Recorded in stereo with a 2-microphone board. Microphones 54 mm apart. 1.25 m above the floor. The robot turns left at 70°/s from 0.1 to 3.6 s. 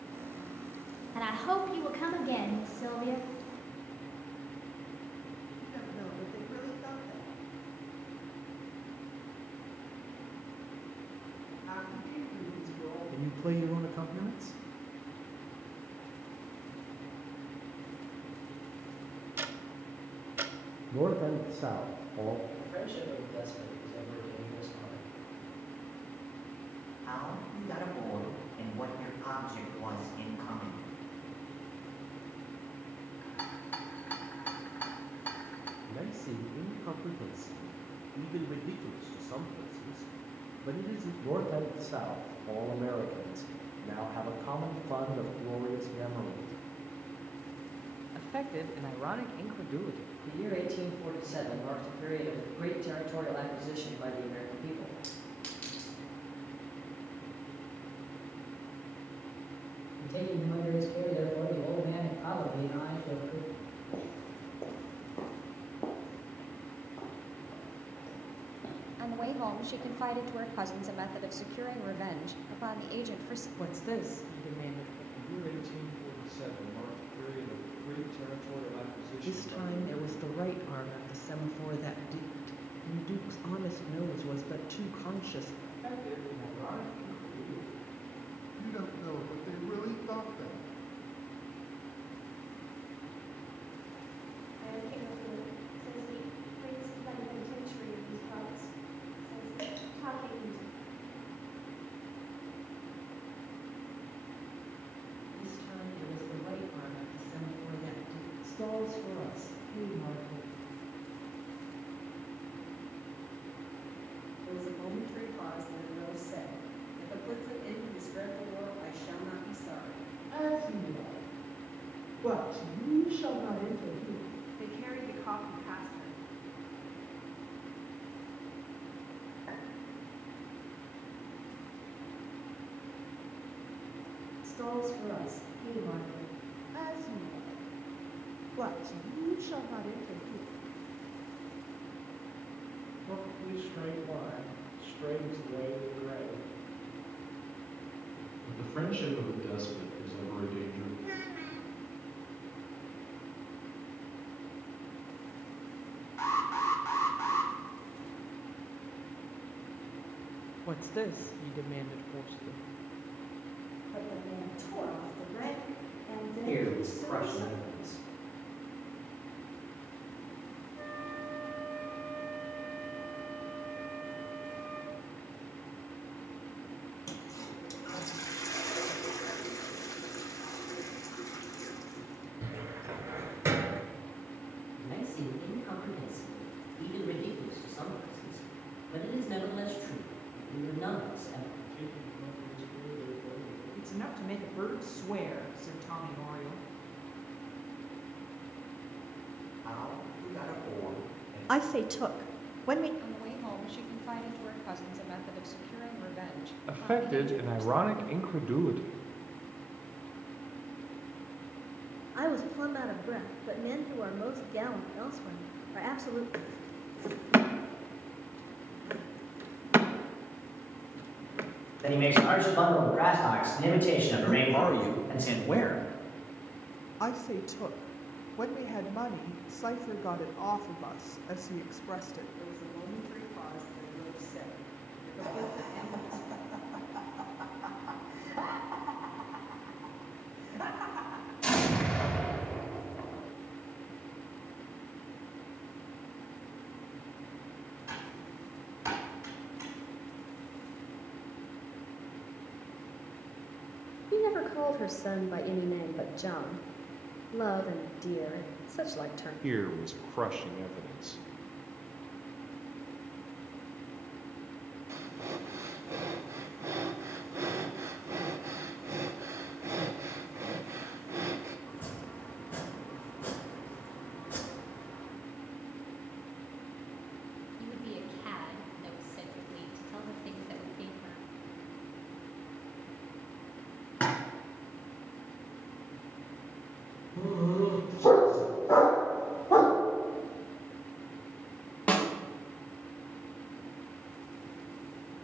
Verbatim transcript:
And I hope you will come again, Miss Sylvia. You never know, but they really thought that. Can you play your own accompaniments? North and south, all. The friendship of the despot is ever a dangerous line. How you got aboard and what your object was in coming. May seem incomprehensible, even ridiculous to some persons, but it is North and South, all Americans, now have a common fund of glorious memories. Effective and ironic incredulity. The year eighteen forty-seven marked a period of great territorial acquisition by the American people. In taking him under his care, therefore, the old man had probably an eye for good. On the way home, she confided to her cousins a method of securing revenge upon the agent for... What's this? He demanded. The year eighteen forty-seven marked a period of great territorial acquisition. This time there was the right arm of the semaphore that didn't, and Duke's honest nose was but too conscious. Effective and ironic incredulity. You don't know, but they really thought that. I am King Philip, says he, brings bloody penitentiary of these parts, says he, talking music. This time it was the right arm of the semaphore that did straws for us. Haymarket. There was a momentary pause, and then Rose said, "If it puts an end to this dreadful war, I shall not be sorry." As you like. But you shall not intervene. They carried the coffee past them. Stalls for us, Haymarket. As you like. But you shall not interfere. Perfectly straight line, straight as the way of the grave. But the friendship of a despot is ever a danger. What's this? He demanded hoarsely. But the man tore off the rag, and then... Here was crushing evidence. It may seem incomprehensible, even ridiculous to some persons, but it is nevertheless true that we were none of us ever. Taking him under his care, therefore. It's enough to make a bird swear, Sir Tommy Oriole. How you got aboard? I say took. When we... On the way home, she confided to her cousins a method of securing revenge. Affected an ironic incredulity. I was plumb out of breath, but men who are most gallant elsewhere are absolute... Then he makes a large bundle of brass knives in imitation of a ring. Who are you? And sent where? I say took. When we had money, Cypher got it off of us, as he expressed it. There was a momentary pause, then Rose said, "If it puts an end to this..." He never called her son by any name but John. Love and dear, such like terms. Here was crushing evidence. You would be a cad, notes Cedric Lee, to tell her things that would pain her.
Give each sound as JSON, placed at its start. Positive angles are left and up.
{"t": 1.1, "sound": "a woman speaking", "azimuth_deg": -165, "distance_m": 1.3}
{"t": 5.6, "sound": "a man speaking", "side_deg": 50, "distance_m": 1.5}
{"t": 11.7, "sound": "a woman speaking", "side_deg": 80, "distance_m": 2.5}
{"t": 13.1, "sound": "a man speaking", "side_deg": -65, "distance_m": 0.7}
{"t": 19.4, "sound": "ticking", "side_deg": -45, "distance_m": 0.5}
{"t": 20.9, "sound": "a man speaking", "side_deg": -55, "distance_m": 0.8}
{"t": 22.5, "sound": "a man speaking", "side_deg": -30, "distance_m": 5.0}
{"t": 27.0, "sound": "a man speaking", "side_deg": 40, "distance_m": 2.5}
{"t": 33.2, "sound": "a rattle", "side_deg": 35, "distance_m": 0.8}
{"t": 35.8, "sound": "a man speaking", "side_deg": -70, "distance_m": 0.7}
{"t": 41.2, "sound": "a man speaking", "side_deg": -65, "distance_m": 1.4}
{"t": 48.1, "sound": "a man speaking", "side_deg": -20, "distance_m": 0.6}
{"t": 50.3, "sound": "a man speaking", "side_deg": -25, "distance_m": 1.5}
{"t": 55.0, "sound": "a clink", "side_deg": 20, "distance_m": 3.5}
{"t": 60.0, "sound": "a man speaking", "side_deg": 60, "distance_m": 4.0}
{"t": 63.5, "sound": "footsteps", "side_deg": 30, "distance_m": 1.9}
{"t": 69.0, "sound": "a woman speaking", "side_deg": -75, "distance_m": 0.6}
{"t": 73.6, "sound": "a woman speaking", "side_deg": 45, "distance_m": 0.9}
{"t": 75.1, "sound": "a man speaking", "side_deg": -5, "distance_m": 1.1}
{"t": 79.2, "sound": "a woman speaking", "side_deg": 50, "distance_m": 1.0}
{"t": 85.6, "sound": "a man speaking", "side_deg": -25, "distance_m": 4.0}
{"t": 88.6, "sound": "a man speaking", "side_deg": 65, "distance_m": 1.4}
{"t": 94.6, "sound": "a woman speaking", "side_deg": -30, "distance_m": 3.0}
{"t": 99.6, "sound": "dripping", "side_deg": 40, "distance_m": 1.9}
{"t": 105.4, "sound": "a woman speaking", "side_deg": -35, "distance_m": 2.5}
{"t": 108.4, "sound": "a woman speaking", "side_deg": 55, "distance_m": 1.3}
{"t": 114.5, "sound": "a woman speaking", "side_deg": -15, "distance_m": 2.0}
{"t": 120.3, "sound": "a woman speaking", "side_deg": -25, "distance_m": 3.5}
{"t": 124.6, "sound": "a woman speaking", "side_deg": -35, "distance_m": 1.3}
{"t": 129.5, "sound": "a clink", "side_deg": -35, "distance_m": 5.0}
{"t": 134.4, "sound": "a woman speaking", "side_deg": -50, "distance_m": 2.0}
{"t": 136.7, "sound": "a woman speaking", "side_deg": -55, "distance_m": 1.0}
{"t": 143.1, "sound": "a man speaking", "side_deg": -40, "distance_m": 1.5}
{"t": 148.5, "sound": "a man speaking", "side_deg": 25, "distance_m": 3.0}
{"t": 151.0, "sound": "a child speaking", "side_deg": -40, "distance_m": 0.8}
{"t": 156.2, "sound": "an alarm", "side_deg": 55, "distance_m": 1.2}
{"t": 160.7, "sound": "a woman speaking", "side_deg": 35, "distance_m": 0.6}
{"t": 163.9, "sound": "a woman speaking", "side_deg": 55, "distance_m": 2.0}
{"t": 166.4, "sound": "a man speaking", "side_deg": 50, "distance_m": 2.0}
{"t": 170.8, "sound": "a flute", "side_deg": 20, "distance_m": 3.5}
{"t": 177.1, "sound": "a toilet flushing", "side_deg": 85, "distance_m": 0.7}
{"t": 182.4, "sound": "a cupboard door", "side_deg": -55, "distance_m": 0.9}
{"t": 184.8, "sound": "a man speaking", "side_deg": 35, "distance_m": 3.5}
{"t": 191.6, "sound": "a man speaking", "side_deg": -25, "distance_m": 2.0}
{"t": 193.8, "sound": "a woman speaking", "side_deg": 15, "distance_m": 1.1}
{"t": 199.6, "sound": "a man speaking", "side_deg": -25, "distance_m": 5.0}
{"t": 201.5, "sound": "a woman speaking", "side_deg": -10, "distance_m": 0.6}
{"t": 203.0, "sound": "a woman speaking", "side_deg": -5, "distance_m": 1.1}
{"t": 206.7, "sound": "a man speaking", "side_deg": -30, "distance_m": 0.8}
{"t": 212.2, "sound": "a woman speaking", "side_deg": -55, "distance_m": 0.9}
{"t": 216.3, "sound": "a drawer", "side_deg": -45, "distance_m": 0.5}
{"t": 221.8, "sound": "a man speaking", "side_deg": 35, "distance_m": 4.0}
{"t": 224.3, "sound": "a man speaking", "side_deg": 50, "distance_m": 1.3}
{"t": 227.0, "sound": "a woman speaking", "side_deg": 70, "distance_m": 0.6}
{"t": 232.4, "sound": "a woman speaking", "side_deg": 25, "distance_m": 1.6}
{"t": 235.2, "sound": "laughter", "side_deg": -55, "distance_m": 1.7}
{"t": 241.4, "sound": "an explosion", "side_deg": 20, "distance_m": 1.3}
{"t": 247.9, "sound": "typing on a keyboard", "side_deg": -65, "distance_m": 3.5}
{"t": 254.1, "sound": "a woman speaking", "side_deg": 80, "distance_m": 0.8}
{"t": 259.4, "sound": "a man speaking", "side_deg": -10, "distance_m": 0.7}
{"t": 264.9, "sound": "breathing", "side_deg": -55, "distance_m": 0.7}
{"t": 271.7, "sound": "chopping", "side_deg": 35, "distance_m": 1.4}
{"t": 277.6, "sound": "a woman speaking", "side_deg": -20, "distance_m": 1.7}
{"t": 284.0, "sound": "a splash", "side_deg": 25, "distance_m": 2.5}
{"t": 287.2, "sound": "a dog barking", "side_deg": 60, "distance_m": 3.0}
{"t": 291.9, "sound": "a snare drum", "side_deg": 25, "distance_m": 1.1}